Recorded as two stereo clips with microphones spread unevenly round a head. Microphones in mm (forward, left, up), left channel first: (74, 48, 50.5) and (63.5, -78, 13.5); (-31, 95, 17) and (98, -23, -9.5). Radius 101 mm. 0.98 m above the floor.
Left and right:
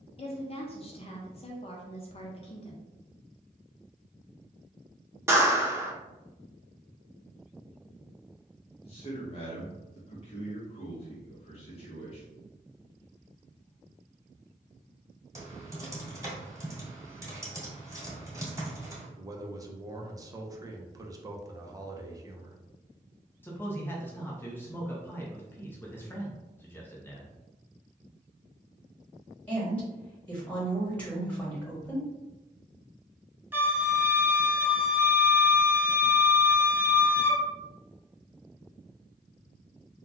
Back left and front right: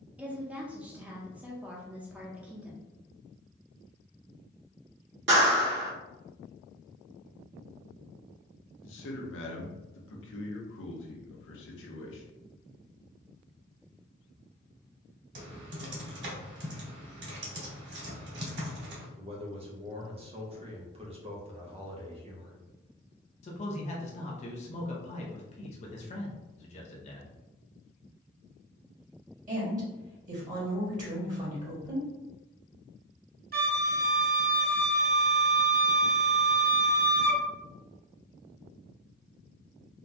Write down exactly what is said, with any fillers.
It is an advantage to have it so far from this part of the kingdom. Consider, madam, the peculiar cruelty of her situation. The weather was warm and sultry and put us both in a holiday humor. Suppose he had to stop to smoke a pipe of peace with his friend, suggested Ned. And if on your return you find it open?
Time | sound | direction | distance
0.2 | a woman speaking | 35° left | 0.6 m
5.3 | a clap | 30° right | 1.5 m
8.8 | a man speaking | 145° left | 0.8 m
15.3 | typing on a keyboard | 25° right | 1.9 m
19.2 | a man speaking | 70° right | 0.7 m
23.4 | a man speaking | 175° left | 0.7 m
29.5 | a woman speaking | 5° left | 1.4 m
33.5 | a flute | 10° right | 0.7 m